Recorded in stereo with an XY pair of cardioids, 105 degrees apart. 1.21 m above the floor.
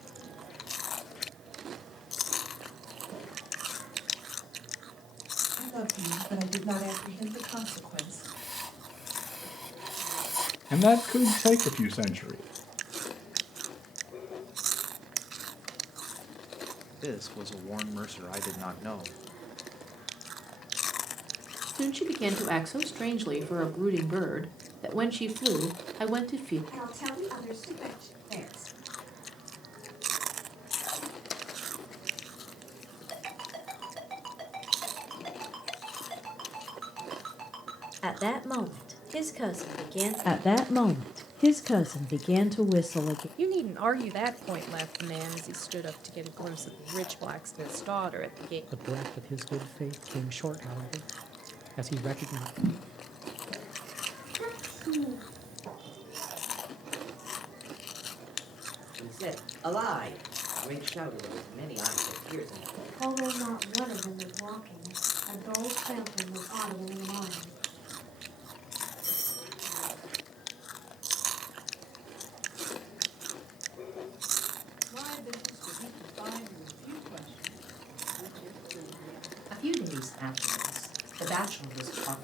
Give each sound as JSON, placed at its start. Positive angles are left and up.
{"t": 5.6, "sound": "a woman speaking", "azimuth_deg": -65, "distance_m": 5.5}
{"t": 8.4, "sound": "writing", "azimuth_deg": 0, "distance_m": 1.9}
{"t": 10.7, "sound": "a man speaking", "azimuth_deg": 35, "distance_m": 0.9}
{"t": 17.0, "sound": "a man speaking", "azimuth_deg": 10, "distance_m": 1.1}
{"t": 21.8, "sound": "a woman speaking", "azimuth_deg": -15, "distance_m": 2.0}
{"t": 26.7, "sound": "a woman speaking", "azimuth_deg": -35, "distance_m": 5.0}
{"t": 33.1, "sound": "a ringtone", "azimuth_deg": -40, "distance_m": 6.5}
{"t": 38.0, "sound": "a woman speaking", "azimuth_deg": 0, "distance_m": 1.8}
{"t": 40.2, "sound": "a woman speaking", "azimuth_deg": 20, "distance_m": 0.6}
{"t": 43.4, "sound": "a woman speaking", "azimuth_deg": -65, "distance_m": 0.6}
{"t": 48.7, "sound": "a man speaking", "azimuth_deg": -35, "distance_m": 0.7}
{"t": 52.6, "sound": "a thud", "azimuth_deg": -50, "distance_m": 3.5}
{"t": 54.2, "sound": "a child speaking", "azimuth_deg": -65, "distance_m": 2.5}
{"t": 59.0, "sound": "a man speaking", "azimuth_deg": -65, "distance_m": 3.5}
{"t": 63.0, "sound": "a woman speaking", "azimuth_deg": -55, "distance_m": 6.5}
{"t": 69.0, "sound": "a doorbell", "azimuth_deg": -60, "distance_m": 8.0}
{"t": 74.9, "sound": "a woman speaking", "azimuth_deg": -65, "distance_m": 3.5}
{"t": 79.5, "sound": "a woman speaking", "azimuth_deg": -60, "distance_m": 6.0}